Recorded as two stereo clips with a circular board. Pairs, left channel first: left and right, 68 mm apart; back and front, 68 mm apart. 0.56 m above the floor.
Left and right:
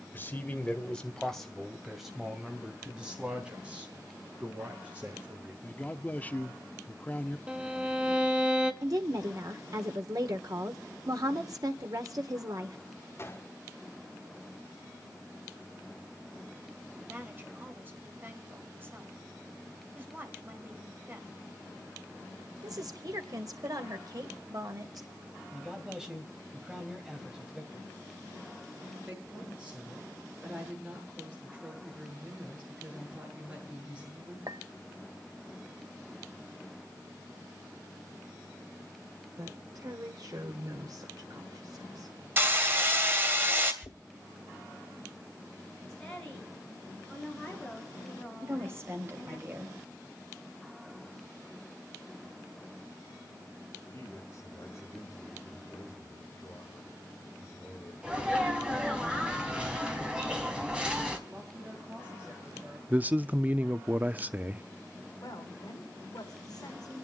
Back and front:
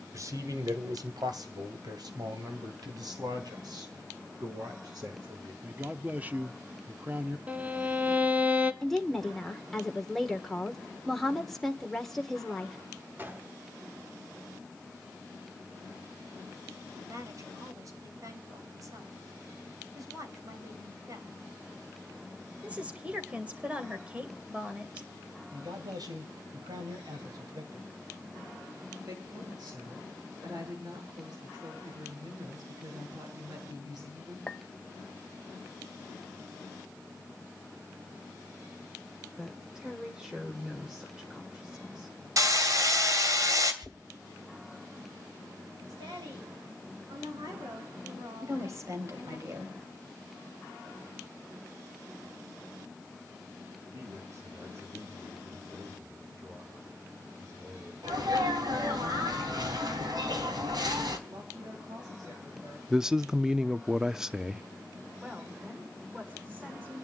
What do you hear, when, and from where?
0.1 s a man speaking: 35° left, 2 m; by 5.5 s 25° right, 6.5 m
5.6 s a man speaking: 45° left, 0.9 m
7.5 s a violin: 35° right, 1.2 m
8.8 s a woman speaking: 95° right, 1.5 m
13.2 s a gunshot: 50° left, 1.4 m
17.0 s a woman speaking: 30° right, 3.5 m
22.6 s a woman speaking: 70° right, 2.5 m
25.5 s a man speaking: 10° right, 3.5 m
29.1 s a woman speaking: 15° right, 8.5 m
34.5 s a clink: 105° right, 1.4 m
39.4 s a woman speaking: 80° right, 1.5 m
42.4 s hammering: 30° right, 2.5 m
43.8 s knocking: 100° left, 1.5 m
45.9 s a woman speaking: 10° left, 9.5 m
48.4 s a woman speaking: 40° right, 3.5 m
53.9 s a man speaking: 40° left, 6.5 m
58.0 s a sneeze: 15° right, 4 m
61.3 s a woman speaking: 15° right, 4.5 m
62.9 s a man speaking: 70° right, 0.6 m
65.2 s a woman speaking: 65° left, 6.5 m